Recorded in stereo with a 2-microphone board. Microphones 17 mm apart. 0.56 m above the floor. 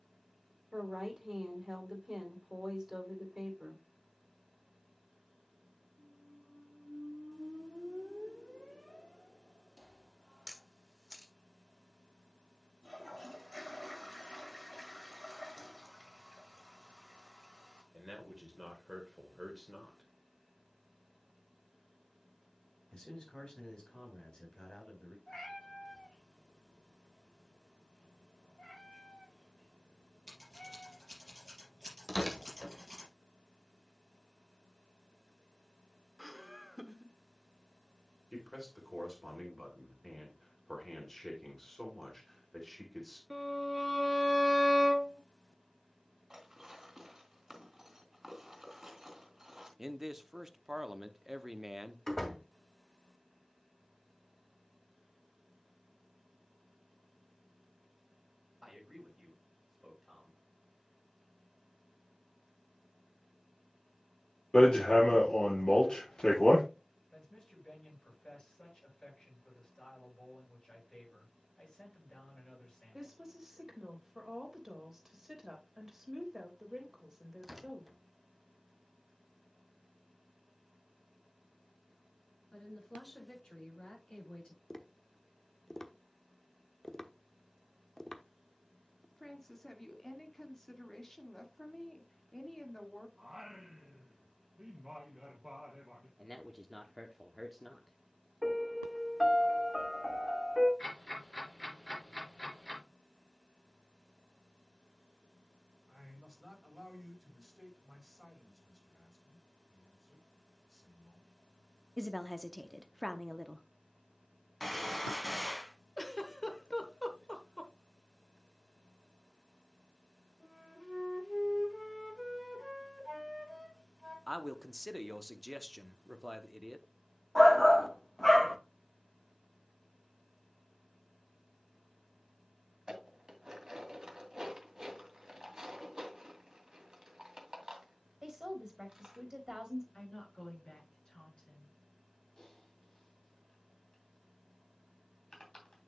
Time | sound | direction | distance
0.7 | a woman speaking | 40° right (ahead or behind) | 2.5 m
6.0 | a squeak | 15° right (ahead or behind) | 3 m
10.5 | a camera shutter | 40° left (ahead or behind) | 1.3 m
12.8 | a toilet flushing | 65° left (ahead or behind) | 1.8 m
17.9 | a man speaking | 45° right (ahead or behind) | 1.5 m
22.9 | a man speaking | 60° left (ahead or behind) | 4 m
25.3 | a cat meowing | 85° left | 6.5 m
30.3 | scissors | 55° left (ahead or behind) | 4.5 m
32.1 | tearing paper | 15° left (ahead or behind) | 1.9 m
36.2 | laughter | 20° right (ahead or behind) | 1.1 m
38.3 | a man speaking | 20° left (ahead or behind) | 2.5 m
43.3 | a violin | 10° left (ahead or behind) | 1.7 m
46.3 | dishes clattering | 30° right (ahead or behind) | 3.5 m
49.8 | a man speaking | 25° right (ahead or behind) | 0.7 m
52.1 | a door slam | 25° left (ahead or behind) | 2.5 m
58.6 | a man speaking | 10° right (ahead or behind) | 3 m
64.5 | hammering | 90° left | 5 m
67.1 | a man speaking | 65° left (ahead or behind) | 7 m
72.9 | a woman speaking | 25° right (ahead or behind) | 3 m
77.4 | tearing paper | 10° right (ahead or behind) | 1.6 m
82.5 | a woman speaking | 75° left (ahead or behind) | 6 m
84.7 | tapping | 30° left (ahead or behind) | 1.0 m
89.2 | a woman speaking | 25° left (ahead or behind) | 1.5 m
93.2 | singing | 25° right (ahead or behind) | 2.5 m
96.2 | a man speaking | centre (ahead or behind) | 0.8 m
98.4 | a piano | centre (ahead or behind) | 1.8 m
100.8 | ticking | 70° left (ahead or behind) | 5 m
105.9 | a man speaking | 30° right (ahead or behind) | 3.5 m
112.0 | a woman speaking | centre (ahead or behind) | 0.6 m
114.6 | a gunshot | 10° left (ahead or behind) | 1.6 m
116.0 | a giggle | 70° left (ahead or behind) | 1.2 m
120.4 | a flute | 20° right (ahead or behind) | 3 m
124.3 | a man speaking | centre (ahead or behind) | 0.7 m
127.3 | a shout | 15° left (ahead or behind) | 1.1 m
132.9 | dishes clattering | 45° right (ahead or behind) | 2 m
138.2 | a woman speaking | 40° right (ahead or behind) | 3.5 m
139.9 | a woman speaking | 70° left (ahead or behind) | 6 m
142.4 | typing on a keyboard | 60° left (ahead or behind) | 3 m